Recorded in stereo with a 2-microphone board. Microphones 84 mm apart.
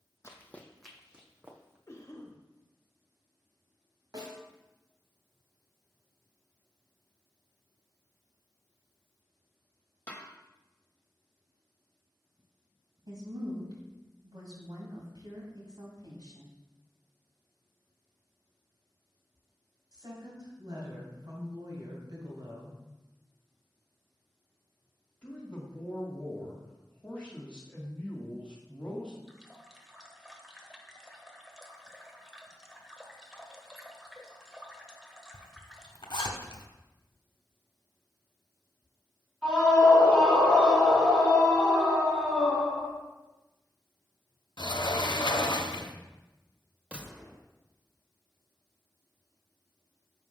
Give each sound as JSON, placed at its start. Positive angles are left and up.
{"t": 0.2, "sound": "running footsteps", "side_deg": 35, "distance_m": 0.8}
{"t": 1.9, "sound": "a cough", "side_deg": 40, "distance_m": 1.1}
{"t": 4.1, "sound": "a snare drum", "side_deg": -60, "distance_m": 1.8}
{"t": 10.1, "sound": "a snare drum", "side_deg": 20, "distance_m": 1.0}
{"t": 13.1, "sound": "a woman speaking", "side_deg": -60, "distance_m": 1.7}
{"t": 19.9, "sound": "a woman speaking", "side_deg": -55, "distance_m": 2.0}
{"t": 25.2, "sound": "a man speaking", "side_deg": 15, "distance_m": 1.8}
{"t": 29.3, "sound": "a running tap", "side_deg": -5, "distance_m": 0.9}
{"t": 35.3, "sound": "a zipper", "side_deg": 65, "distance_m": 0.9}
{"t": 39.4, "sound": "a scream", "side_deg": 10, "distance_m": 2.0}
{"t": 44.6, "sound": "a sliding door", "side_deg": 70, "distance_m": 0.6}
{"t": 46.9, "sound": "a gunshot", "side_deg": -15, "distance_m": 1.0}